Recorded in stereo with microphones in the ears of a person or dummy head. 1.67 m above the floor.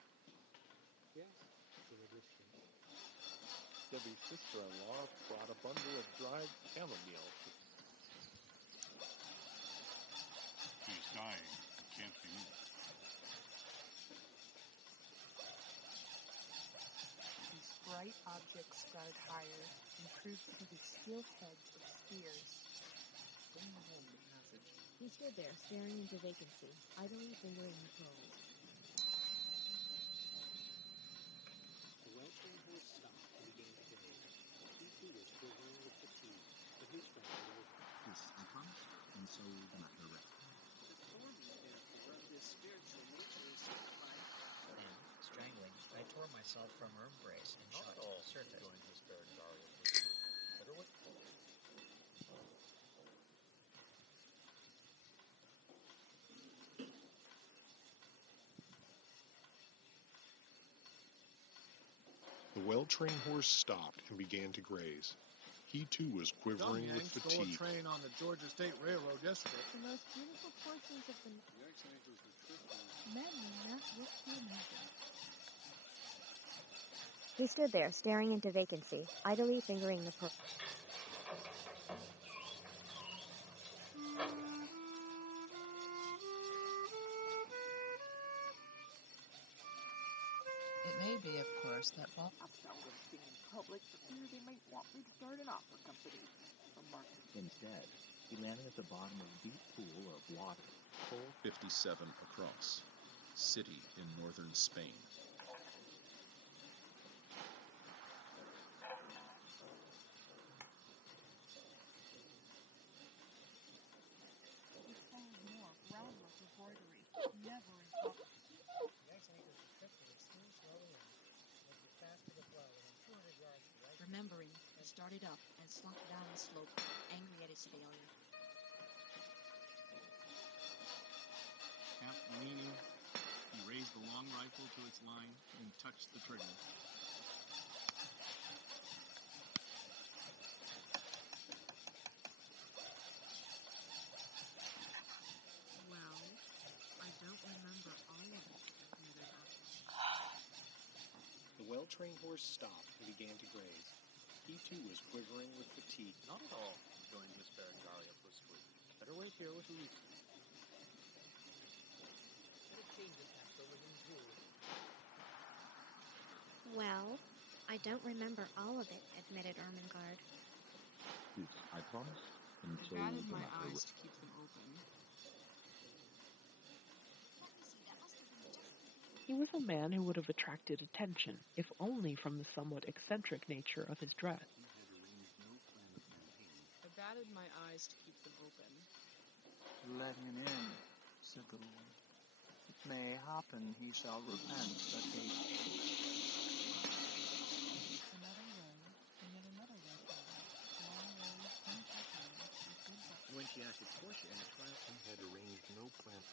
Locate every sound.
1.1 s a man speaking: 60° right (ahead or behind)
3.9 s a man speaking: 40° right (ahead or behind)
7.6 s a bird: 85° right
10.9 s a man speaking: 5° right (ahead or behind)
17.5 s a woman speaking: 20° right (ahead or behind)
23.5 s a man speaking: 55° right (ahead or behind)
25.0 s a woman speaking: 65° left (ahead or behind)
28.6 s a chime: 60° right (ahead or behind)
32.0 s a man speaking: 45° left (ahead or behind)
38.0 s a man speaking: 65° left (ahead or behind)
40.9 s a man speaking: 80° left
43.2 s a hiss: 20° left (ahead or behind)
44.8 s a man speaking: 60° right (ahead or behind)
47.7 s a man speaking: 25° left (ahead or behind)
49.8 s a bicycle bell: 65° left (ahead or behind)
56.3 s a drawer: 40° right (ahead or behind)
62.5 s a man speaking: 55° left (ahead or behind)
66.6 s a man speaking: 80° right
69.7 s a woman speaking: 60° left (ahead or behind)
71.5 s a man speaking: 65° left (ahead or behind)
73.0 s a woman speaking: 50° right (ahead or behind)
77.4 s a woman speaking: 15° right (ahead or behind)
80.4 s a sliding door: 5° right (ahead or behind)
83.9 s a flute: 45° right (ahead or behind)
90.8 s a woman speaking: 80° left
92.4 s a woman speaking: 15° left (ahead or behind)
97.3 s a man speaking: 25° left (ahead or behind)
101.4 s a man speaking: 75° right (ahead or behind)
105.4 s dishes clattering: 10° left (ahead or behind)
110.6 s a clap: 15° right (ahead or behind)
114.9 s a woman speaking: 10° right (ahead or behind)
117.1 s a squeak: 25° right (ahead or behind)
119.0 s a man speaking: 50° left (ahead or behind)
124.0 s a woman speaking: 65° left (ahead or behind)
128.3 s a violin: 70° left (ahead or behind)
132.0 s a man speaking: 65° right (ahead or behind)
137.9 s hammering: 60° right (ahead or behind)
140.8 s a crack: 20° right (ahead or behind)
145.7 s a woman speaking: 80° left
148.5 s a pop: 30° right (ahead or behind)
151.6 s a man speaking: 45° left (ahead or behind)
156.2 s a man speaking: 25° right (ahead or behind)
162.7 s a man speaking: 50° left (ahead or behind)
166.7 s a woman speaking: 50° right (ahead or behind)
171.3 s a man speaking: 10° right (ahead or behind)
172.8 s a woman speaking: 55° left (ahead or behind)
177.4 s a woman speaking: 85° left
179.3 s a woman speaking: 10° left (ahead or behind)
184.6 s a man speaking: 80° right
186.8 s a woman speaking: 60° left (ahead or behind)
189.8 s a woman speaking: 20° left (ahead or behind)
194.3 s a toilet flushing: 60° left (ahead or behind)
198.1 s a woman speaking: 30° right (ahead or behind)
203.3 s a man speaking: 15° left (ahead or behind)
204.9 s a man speaking: 15° right (ahead or behind)